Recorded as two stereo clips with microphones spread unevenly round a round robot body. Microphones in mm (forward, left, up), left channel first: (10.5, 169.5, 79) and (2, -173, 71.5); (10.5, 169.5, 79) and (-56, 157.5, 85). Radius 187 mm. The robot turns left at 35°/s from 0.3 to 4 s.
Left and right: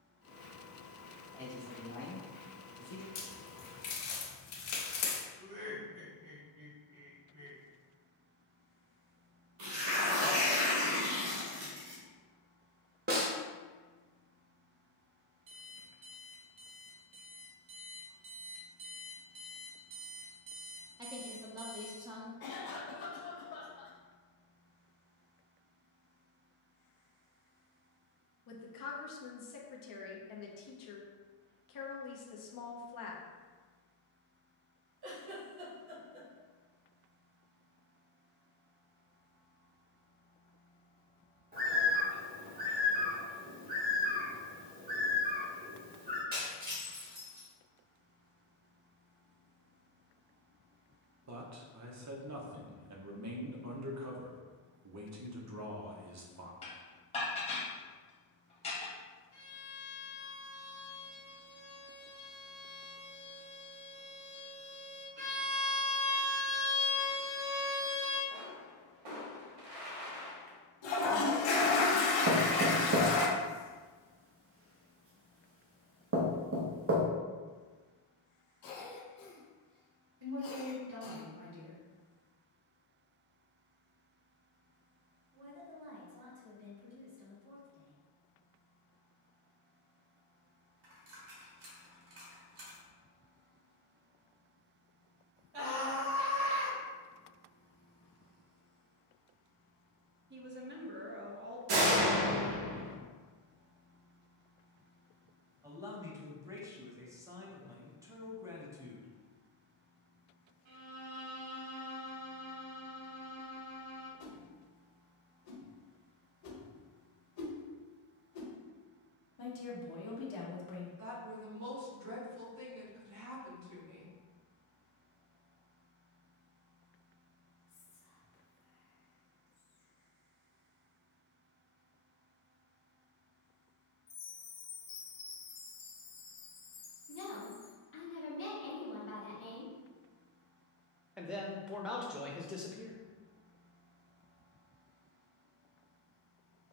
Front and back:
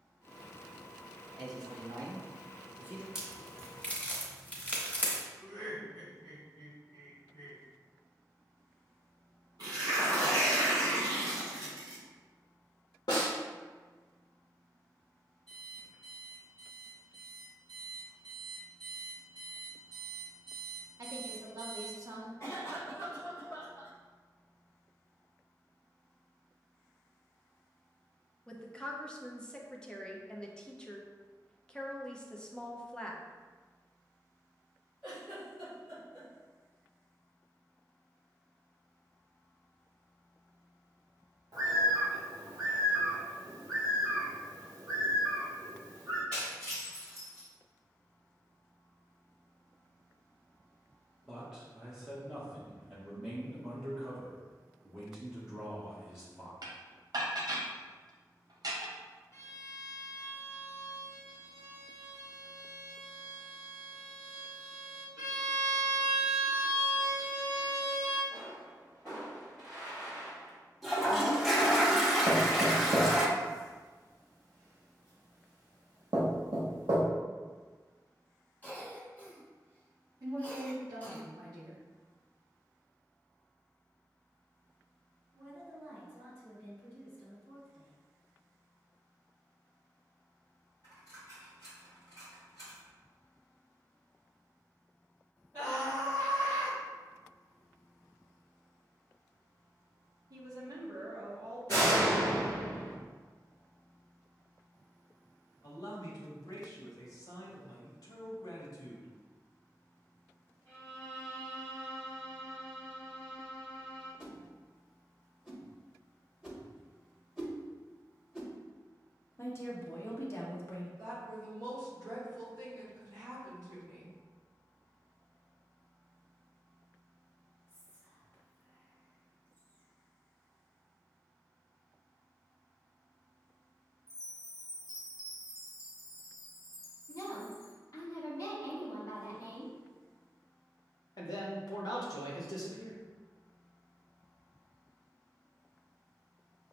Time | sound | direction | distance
1.3 | a man speaking | 175° left | 1.3 m
3.1 | a crack | 110° left | 1.5 m
5.4 | laughter | 95° right | 2.0 m
9.6 | tearing paper | 120° right | 1.5 m
13.1 | a snare drum | 25° right | 0.5 m
15.5 | an alarm clock | 100° right | 0.6 m
21.0 | a woman speaking | 165° right | 0.7 m
22.4 | a cough | 60° left | 1.0 m
28.5 | a woman speaking | 85° left | 0.9 m
35.0 | a giggle | 85° right | 1.2 m
41.5 | a bird | 150° right | 1.0 m
46.3 | breaking glass | 60° right | 0.7 m
51.3 | a man speaking | 85° right | 0.7 m
56.6 | dishes clattering | 165° left | 0.9 m
59.3 | a violin | 45° left | 1.7 m
65.2 | a violin | 140° right | 1.6 m
68.3 | a pop | 80° right | 1.1 m
70.8 | a toilet flushing | 100° left | 1.2 m
72.3 | knocking | 145° right | 0.5 m
78.6 | a cough | 75° left | 1.7 m
80.2 | a woman speaking | 130° right | 1.9 m
85.3 | a woman speaking | 105° right | 2.0 m
90.8 | a dropped coin | 65° right | 0.9 m
95.5 | a scream | 95° right | 1.7 m
100.3 | a woman speaking | 145° right | 0.7 m
101.7 | a door slam | 65° right | 0.7 m
105.6 | a man speaking | 10° right | 0.8 m
110.7 | a violin | 115° right | 0.9 m
114.2 | a whoosh | 115° left | 1.1 m
119.4 | a woman speaking | 65° left | 1.1 m
121.0 | a woman speaking | 130° right | 1.1 m
127.7 | whispering | 75° left | 1.6 m
134.1 | a chime | 50° left | 1.3 m
137.1 | a woman speaking | 35° left | 1.4 m
141.2 | a man speaking | 5° right | 0.6 m